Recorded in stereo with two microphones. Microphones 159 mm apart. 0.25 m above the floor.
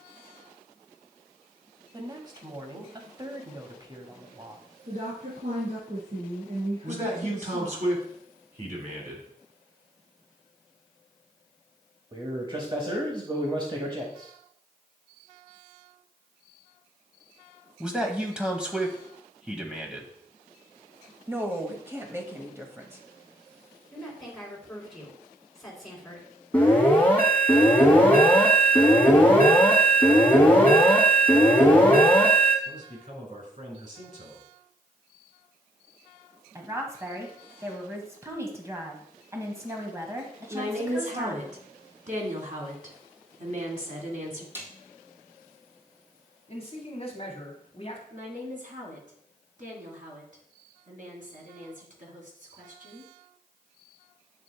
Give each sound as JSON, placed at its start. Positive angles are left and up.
{"t": 1.9, "sound": "a woman speaking", "side_deg": -25, "distance_m": 1.1}
{"t": 4.9, "sound": "a woman speaking", "side_deg": -55, "distance_m": 4.0}
{"t": 6.8, "sound": "a man speaking", "side_deg": -50, "distance_m": 2.0}
{"t": 12.1, "sound": "a man speaking", "side_deg": -30, "distance_m": 1.1}
{"t": 17.8, "sound": "a man speaking", "side_deg": -5, "distance_m": 1.1}
{"t": 21.3, "sound": "a woman speaking", "side_deg": -15, "distance_m": 1.0}
{"t": 23.9, "sound": "a woman speaking", "side_deg": 0, "distance_m": 2.5}
{"t": 26.5, "sound": "an alarm", "side_deg": 10, "distance_m": 1.6}
{"t": 32.6, "sound": "a man speaking", "side_deg": -55, "distance_m": 2.5}
{"t": 36.5, "sound": "a woman speaking", "side_deg": -15, "distance_m": 1.4}
{"t": 40.5, "sound": "a woman speaking", "side_deg": -50, "distance_m": 2.0}
{"t": 44.5, "sound": "a snare drum", "side_deg": -15, "distance_m": 1.8}
{"t": 46.5, "sound": "a man speaking", "side_deg": 40, "distance_m": 1.7}
{"t": 48.1, "sound": "a woman speaking", "side_deg": -60, "distance_m": 2.5}